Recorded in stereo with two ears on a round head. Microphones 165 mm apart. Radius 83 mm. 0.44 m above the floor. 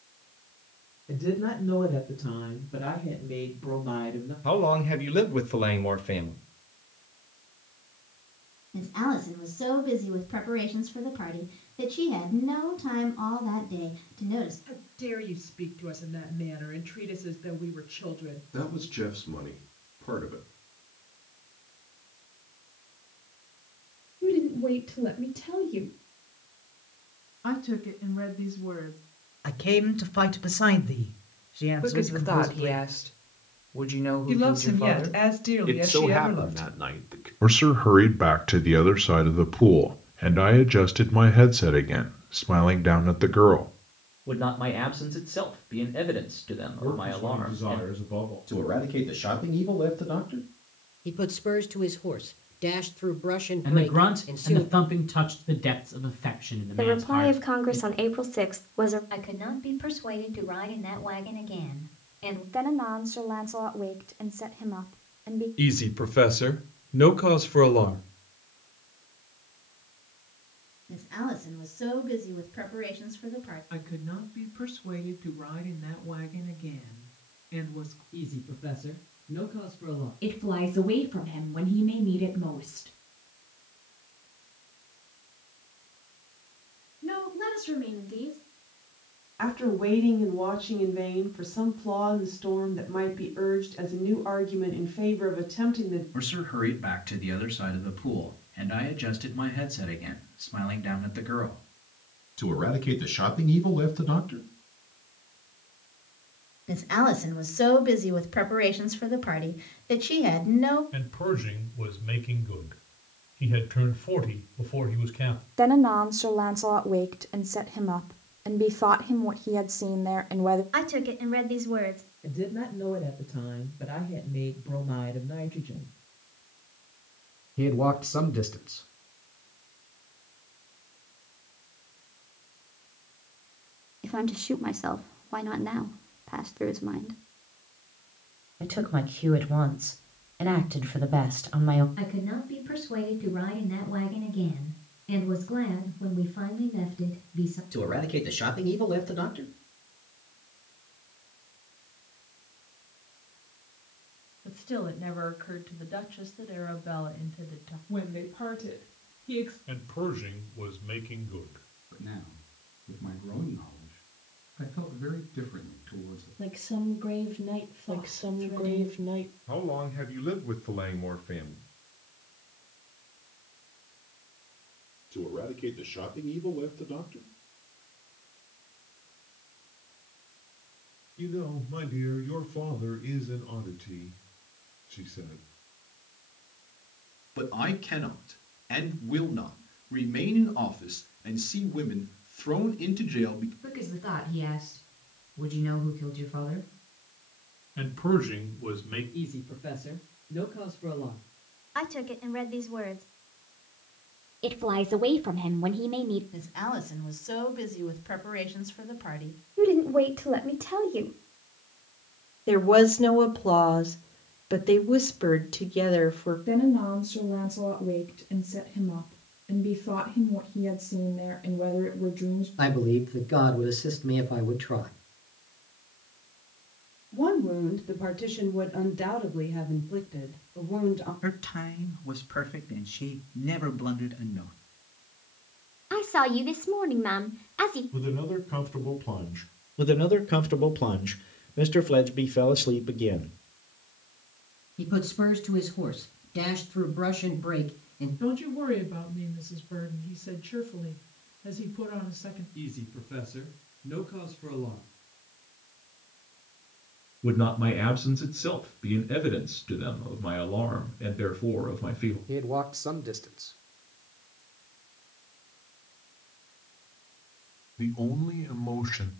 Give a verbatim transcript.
I did not know it at the time, but I had made bromide of How nothing. long have you lived with the Langmore family? Miss Allison was so busy with preparations for the party that she had no time all that day to notice. How dare you speak to us in that manner and treat us as though we were children? That was Jeff's money. Part of it. You didn't wait to let me tell you. I took it and read these words. I came to fight beside thee, she answered. Quick as thought, he asked, would you know who he loves him father? Yet as dearly it as so she ever loved him. That night, the Mercer hurried back to the other side of the pool, and I adjusted my headset again, smiling down at the girl. Would not my absence itself be an evidence to them of my alarm? Desires above all. To eradicate the shopping evil, laughed the doctor. He put spurs to his horse, dashed through brush and brake, and the grunt and, soon... and the thumping touched the depths of affection in the, the man's heart. The reply of Congress on April sixth was a... I could not be persuaded to ride in that wagon again. And then anon Sir Lancelot waked and set him up, and be... Easy, Professor. No cause for alarm. Miss Allison was so busy with preparations for the party. I could not be persuaded to ride in that wagon again, and was... Easy, Professor. No cause for alarm. It flies away from him when he may need it most. No, let us remain in these. After waiting and watching in vain for some flaw in the storm that might be urged as a new argument in favor of attempting the... Mercer hurried back to the other side of the pool, and I adjusted my headset again, smiling down at the girl. To eradicate the shopping evil, laughed the doctor. Miss Allison was so busy with preparations for the party that she had no... And Pershing was making good. He had turned forty before he was captain. Then anon Sir Lancelot waked and set him up, and bethought him what he had seen there, and whether... I took it and read these words. I did not know it at the time, but I had made bromide of nitrogen. He had walked some distance. If I'm to shoot myself, why not now? Passed through his mind. I took my cue at once, and acted for the best on my own. I could not be persuaded to ride in that wagon again, and was glad when we finally left it beside... To eradicate the shopping evil, laughed the doctor. But still it never occurred to the Duchess that Arabella intended to... When they parted, he... Ex and Pershing was making good. But now, with my growing knowledge, I felt very differently towards it. Like some grave night thought. Like some threading. grave night. How long have you lived with the Langmore family? To eradicate the shopping evil, laughed the doctor. You know, my dear, your father is an oddity, she said. But I cannot, and will not, remain in office and see women thrown into jail. Be Quick as the thought, he asked, would you know who killed your father? And Pershing was make Easy, Professor. No cause for alarm. I took it and read these words. It flies away from him when he may need... Miss Allison was so busy with preparations for the party. You didn't wait to let me tell you. There was no applause, but they whispered together for... Then anon Sir Lancelot waked and set him up, and bethought him what he had seen there, and whether it were dreams... I believed that God would assist me if I would try. One wound the partition would undoubtedly have inflicted, a wound on... Her time was perfect, and she never blundered a note. I saw you this morning, ma'am, as you... With another comfortable plunge. With another comfortable plunge, Mister Fledgeby fell asleep again. He put spurs to his horse, dashed through brush and brake, and... Don't you worry about me, Missus Burden, he said cheerfully, as he put on a second... Easy, Professor. No cause for alarm. Would not my absence itself be an evidence to them of my alarm, and therefore of my feeling? He had walked some distance. The only emotion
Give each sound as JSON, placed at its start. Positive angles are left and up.
{"t": 1.1, "sound": "a woman speaking", "side_deg": 15, "distance_m": 4.5}
{"t": 4.4, "sound": "a man speaking", "side_deg": 40, "distance_m": 1.8}
{"t": 8.7, "sound": "a woman speaking", "side_deg": 25, "distance_m": 3.5}
{"t": 14.7, "sound": "a woman speaking", "side_deg": 50, "distance_m": 5.0}
{"t": 18.5, "sound": "a man speaking", "side_deg": 30, "distance_m": 5.0}
{"t": 24.2, "sound": "a woman speaking", "side_deg": 20, "distance_m": 8.0}
{"t": 27.4, "sound": "a woman speaking", "side_deg": 65, "distance_m": 2.5}
{"t": 29.4, "sound": "a man speaking", "side_deg": 60, "distance_m": 1.5}
{"t": 31.8, "sound": "a woman speaking", "side_deg": 10, "distance_m": 1.6}
{"t": 34.3, "sound": "a woman speaking", "side_deg": 45, "distance_m": 2.5}
{"t": 35.7, "sound": "a man speaking", "side_deg": -10, "distance_m": 1.4}
{"t": 37.4, "sound": "a man speaking", "side_deg": -5, "distance_m": 0.7}
{"t": 44.3, "sound": "a man speaking", "side_deg": 10, "distance_m": 1.9}
{"t": 46.8, "sound": "a man speaking", "side_deg": 15, "distance_m": 4.5}
{"t": 48.5, "sound": "a man speaking", "side_deg": 20, "distance_m": 2.0}
{"t": 51.0, "sound": "a man speaking", "side_deg": 45, "distance_m": 1.3}
{"t": 53.6, "sound": "a man speaking", "side_deg": 50, "distance_m": 2.5}
{"t": 56.8, "sound": "a woman speaking", "side_deg": 0, "distance_m": 1.4}
{"t": 59.1, "sound": "a woman speaking", "side_deg": 45, "distance_m": 3.0}
{"t": 62.5, "sound": "a woman speaking", "side_deg": -15, "distance_m": 1.0}
{"t": 65.6, "sound": "a man speaking", "side_deg": 55, "distance_m": 1.3}
{"t": 70.9, "sound": "a woman speaking", "side_deg": 15, "distance_m": 6.5}
{"t": 73.7, "sound": "a woman speaking", "side_deg": 50, "distance_m": 4.0}
{"t": 78.1, "sound": "a man speaking", "side_deg": 15, "distance_m": 8.0}
{"t": 80.2, "sound": "a woman speaking", "side_deg": 40, "distance_m": 5.5}
{"t": 87.0, "sound": "a woman speaking", "side_deg": 55, "distance_m": 4.0}
{"t": 89.4, "sound": "a woman speaking", "side_deg": 5, "distance_m": 2.5}
{"t": 96.1, "sound": "a man speaking", "side_deg": 50, "distance_m": 4.0}
{"t": 102.4, "sound": "a man speaking", "side_deg": 60, "distance_m": 4.0}
{"t": 106.7, "sound": "a woman speaking", "side_deg": 50, "distance_m": 2.0}
{"t": 110.9, "sound": "a man speaking", "side_deg": 50, "distance_m": 3.0}
{"t": 115.6, "sound": "a woman speaking", "side_deg": -15, "distance_m": 0.8}
{"t": 120.7, "sound": "a woman speaking", "side_deg": -60, "distance_m": 1.5}
{"t": 122.2, "sound": "a woman speaking", "side_deg": 10, "distance_m": 7.0}
{"t": 127.6, "sound": "a man speaking", "side_deg": 10, "distance_m": 1.8}
{"t": 134.0, "sound": "a woman speaking", "side_deg": -5, "distance_m": 0.7}
{"t": 138.6, "sound": "a woman speaking", "side_deg": -10, "distance_m": 1.8}
{"t": 142.0, "sound": "a woman speaking", "side_deg": 40, "distance_m": 3.5}
{"t": 147.7, "sound": "a man speaking", "side_deg": 45, "distance_m": 6.5}
{"t": 154.4, "sound": "a woman speaking", "side_deg": 45, "distance_m": 2.5}
{"t": 157.9, "sound": "a woman speaking", "side_deg": 30, "distance_m": 3.0}
{"t": 159.7, "sound": "a man speaking", "side_deg": 35, "distance_m": 2.0}
{"t": 161.9, "sound": "a man speaking", "side_deg": 45, "distance_m": 4.0}
{"t": 166.4, "sound": "a woman speaking", "side_deg": 40, "distance_m": 9.0}
{"t": 167.9, "sound": "a woman speaking", "side_deg": -30, "distance_m": 1.7}
{"t": 169.5, "sound": "a man speaking", "side_deg": 65, "distance_m": 1.7}
{"t": 175.1, "sound": "a man speaking", "side_deg": 30, "distance_m": 9.5}
{"t": 181.2, "sound": "a man speaking", "side_deg": 35, "distance_m": 7.0}
{"t": 187.4, "sound": "a man speaking", "side_deg": 50, "distance_m": 2.5}
{"t": 193.6, "sound": "a woman speaking", "side_deg": 60, "distance_m": 4.0}
{"t": 197.8, "sound": "a man speaking", "side_deg": 45, "distance_m": 4.0}
{"t": 199.1, "sound": "a man speaking", "side_deg": 30, "distance_m": 8.0}
{"t": 201.8, "sound": "a woman speaking", "side_deg": 5, "distance_m": 1.6}
{"t": 204.4, "sound": "a woman speaking", "side_deg": -30, "distance_m": 0.8}
{"t": 206.3, "sound": "a woman speaking", "side_deg": 45, "distance_m": 2.5}
{"t": 209.6, "sound": "a woman speaking", "side_deg": -10, "distance_m": 1.7}
{"t": 212.5, "sound": "a woman speaking", "side_deg": 30, "distance_m": 1.4}
{"t": 216.5, "sound": "a woman speaking", "side_deg": 35, "distance_m": 6.5}
{"t": 222.6, "sound": "a man speaking", "side_deg": 70, "distance_m": 3.0}
{"t": 227.1, "sound": "a woman speaking", "side_deg": 25, "distance_m": 8.0}
{"t": 231.2, "sound": "a man speaking", "side_deg": 65, "distance_m": 2.5}
{"t": 235.9, "sound": "a woman speaking", "side_deg": 10, "distance_m": 1.5}
{"t": 237.9, "sound": "a man speaking", "side_deg": 15, "distance_m": 4.5}
{"t": 239.8, "sound": "a man speaking", "side_deg": 45, "distance_m": 1.4}
{"t": 244.8, "sound": "a man speaking", "side_deg": 60, "distance_m": 2.5}
{"t": 248.2, "sound": "a woman speaking", "side_deg": 30, "distance_m": 6.0}
{"t": 252.6, "sound": "a man speaking", "side_deg": 5, "distance_m": 5.5}
{"t": 257.2, "sound": "a man speaking", "side_deg": 15, "distance_m": 6.5}
{"t": 262.3, "sound": "a man speaking", "side_deg": -20, "distance_m": 1.1}
{"t": 267.8, "sound": "a man speaking", "side_deg": 20, "distance_m": 1.5}